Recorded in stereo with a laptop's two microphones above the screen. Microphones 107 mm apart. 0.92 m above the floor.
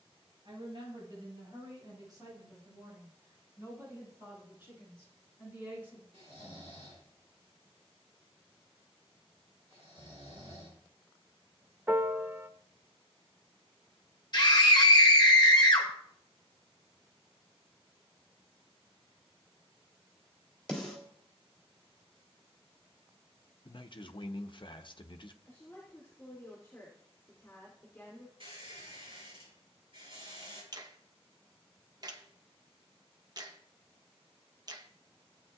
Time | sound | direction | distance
0.5 | a woman speaking | 55° right (ahead or behind) | 6 m
6.1 | snoring | 60° right (ahead or behind) | 3 m
11.9 | a piano | 20° right (ahead or behind) | 0.6 m
14.3 | a scream | 40° left (ahead or behind) | 0.7 m
20.7 | a snare drum | 5° left (ahead or behind) | 2.5 m
23.6 | a man speaking | 50° left (ahead or behind) | 0.7 m
25.4 | a woman speaking | 20° left (ahead or behind) | 3 m
28.4 | a squeak | 55° right (ahead or behind) | 5.5 m
30.7 | a finger snap | 35° right (ahead or behind) | 0.9 m